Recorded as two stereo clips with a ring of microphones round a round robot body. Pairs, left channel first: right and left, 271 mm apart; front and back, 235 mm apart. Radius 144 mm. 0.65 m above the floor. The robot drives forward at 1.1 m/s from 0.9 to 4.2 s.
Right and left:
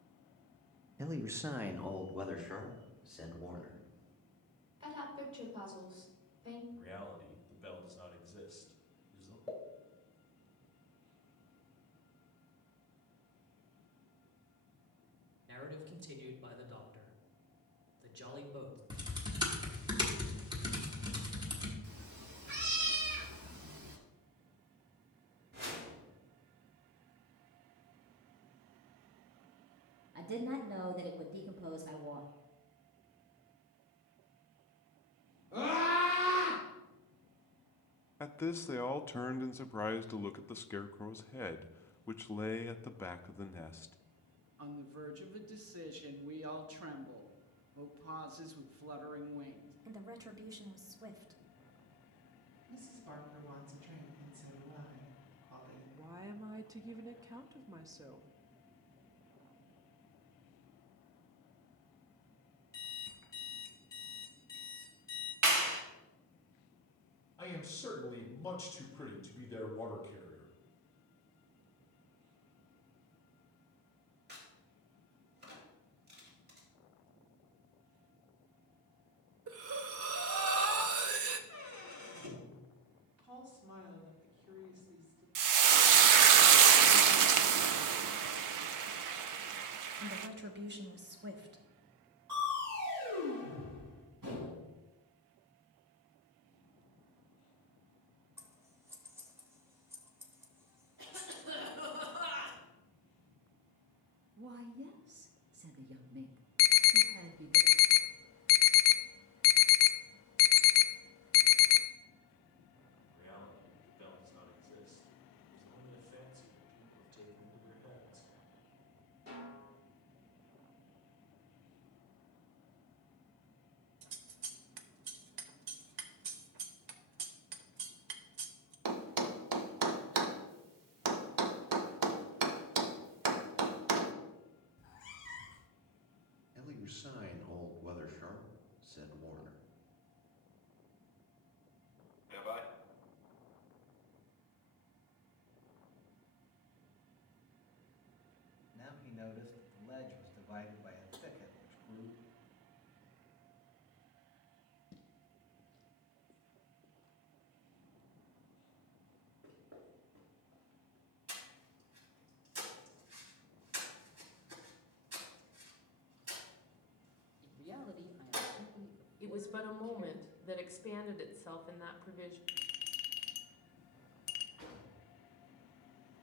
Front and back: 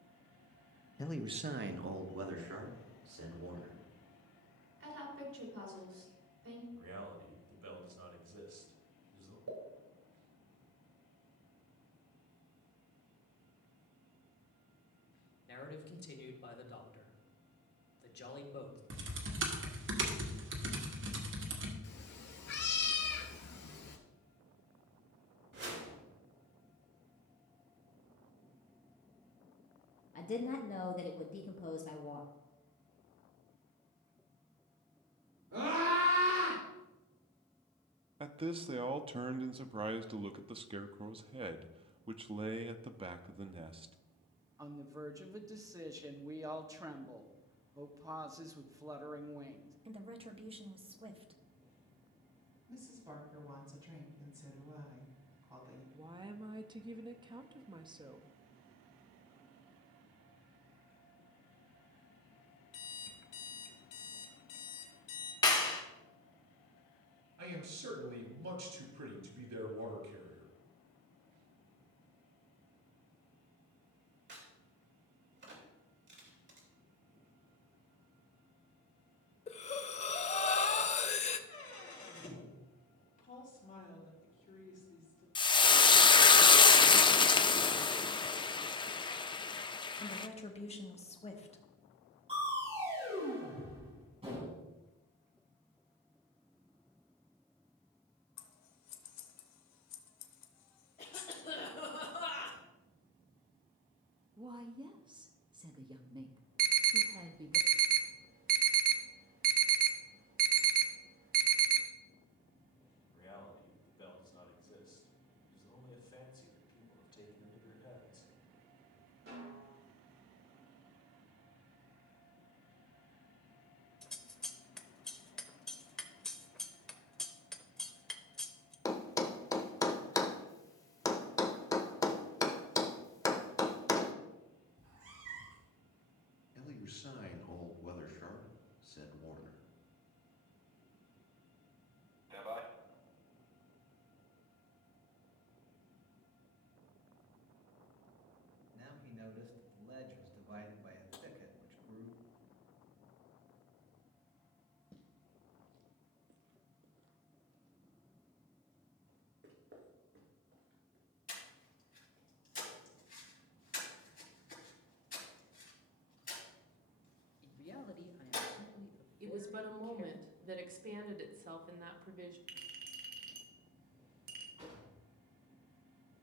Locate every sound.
1.0 s a man speaking: 30° left, 0.6 m; by 3.8 s straight behind, 3 m
4.8 s a woman speaking: 160° left, 4 m
6.7 s a man speaking: straight behind, 2.5 m
9.5 s a pop: 175° left, 2.5 m
15.5 s a man speaking: 45° left, 1.8 m
18.9 s typing on a keyboard: 160° left, 1.4 m
21.8 s a cat meowing: 40° left, 1.2 m
25.5 s a whoosh: 140° left, 2.5 m
30.1 s a woman speaking: 50° left, 1.0 m
35.5 s a scream: 170° left, 3 m
38.2 s a man speaking: 160° right, 0.5 m
44.6 s a woman speaking: 105° left, 1.1 m
49.9 s a woman speaking: 150° left, 0.9 m
52.7 s a woman speaking: 110° left, 4.5 m
55.9 s a woman speaking: 145° left, 0.6 m
62.7 s an alarm clock: 10° right, 1.6 m
65.4 s a clap: 75° left, 1.5 m
67.4 s a man speaking: 170° right, 3.5 m
74.3 s a crack: 145° left, 2.5 m
79.5 s breathing: 60° left, 0.6 m
81.5 s a squeak: 55° left, 4.5 m
83.2 s a woman speaking: 55° left, 4 m
85.3 s frying: 70° left, 0.5 m
90.0 s a woman speaking: 55° left, 1.4 m
92.3 s crushing: 115° left, 4 m
98.4 s scissors: 10° left, 0.8 m
101.0 s a cough: 65° left, 4 m
104.4 s a woman speaking: 115° left, 0.8 m
106.6 s an alarm: 130° right, 0.6 m
113.1 s a man speaking: 70° left, 5 m
119.3 s a snare drum: 145° left, 4.5 m
124.0 s scissors: 90° left, 0.8 m
128.8 s a thud: 75° left, 0.8 m
134.8 s a cat meowing: 140° right, 0.8 m
136.6 s a man speaking: 40° left, 1.6 m
142.3 s a man speaking: 125° right, 1.1 m
148.7 s a man speaking: 170° right, 1.6 m
151.1 s tapping: 15° left, 0.8 m
154.9 s footsteps: 80° right, 0.7 m; by 162.2 s 135° left, 5 m
161.3 s breathing: 55° left, 4 m
167.4 s a man speaking: 25° left, 1.2 m
169.2 s a woman speaking: 165° right, 1.1 m
172.5 s a clink: 125° right, 0.6 m
174.6 s a drawer: 115° left, 4 m